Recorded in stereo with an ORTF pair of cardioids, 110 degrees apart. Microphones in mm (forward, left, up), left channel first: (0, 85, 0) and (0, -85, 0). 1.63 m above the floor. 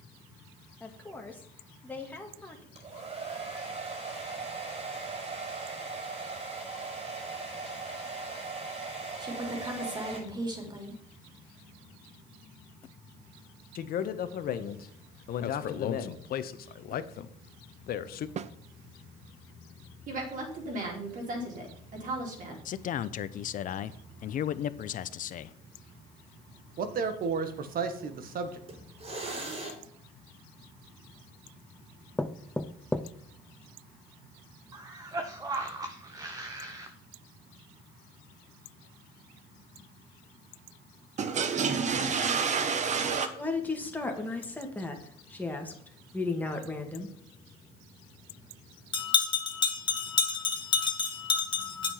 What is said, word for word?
Of course, they have pockets. She put the cup aside impatiently. She girded up her raiment and went As after for the lonesome men. places, I like them. They are super. He recollected the man who presented it, a talisman. Sit down, Turkey, said I, and hear what Nippers has to say. What therefore is precisely the subject? Why did you start when I said that? She asked, reading now at random.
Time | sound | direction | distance
0.8 | a woman speaking | 10° left | 1.9 m
2.8 | a hair dryer | 40° right | 5 m
9.2 | a woman speaking | 25° right | 3.5 m
13.8 | a man speaking | 60° left | 1.2 m
15.4 | a man speaking | 60° left | 1.0 m
18.4 | a snare drum | 40° right | 0.6 m
20.1 | a woman speaking | 50° right | 4 m
22.6 | a man speaking | 50° left | 0.7 m
26.8 | a man speaking | 55° right | 1.6 m
28.7 | a hiss | 35° right | 5 m
32.2 | knocking | 5° left | 0.6 m
34.7 | a cough | 20° right | 1.1 m
41.2 | a toilet flushing | 45° right | 1.1 m
43.4 | a woman speaking | 10° left | 2 m
48.9 | a bell | 25° left | 1.4 m